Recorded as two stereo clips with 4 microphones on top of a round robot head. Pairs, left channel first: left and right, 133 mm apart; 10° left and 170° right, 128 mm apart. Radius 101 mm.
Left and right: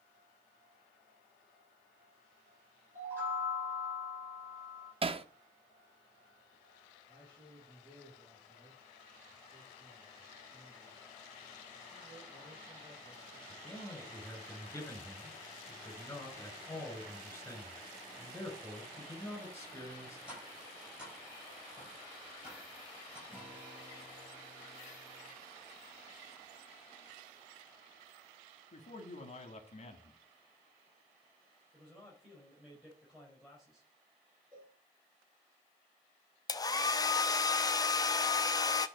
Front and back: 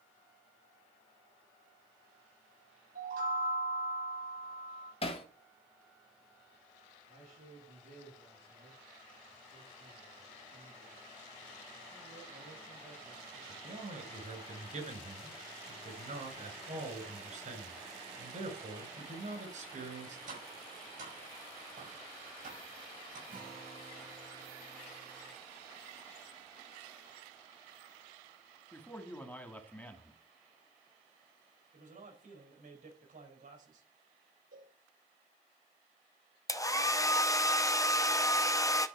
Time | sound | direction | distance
3.0 | a chime | 165° right | 7.5 m
5.0 | hammering | 40° right | 0.7 m
7.1 | a man speaking | 160° right | 4.5 m
13.5 | a man speaking | 165° left | 3 m
20.3 | tapping | 175° right | 5.5 m
23.3 | a guitar | 170° right | 2.5 m
28.7 | a man speaking | 85° left | 1.8 m
31.7 | a man speaking | straight behind | 4 m
34.5 | a cowbell | 165° right | 7 m
36.5 | a hair dryer | 55° left | 0.8 m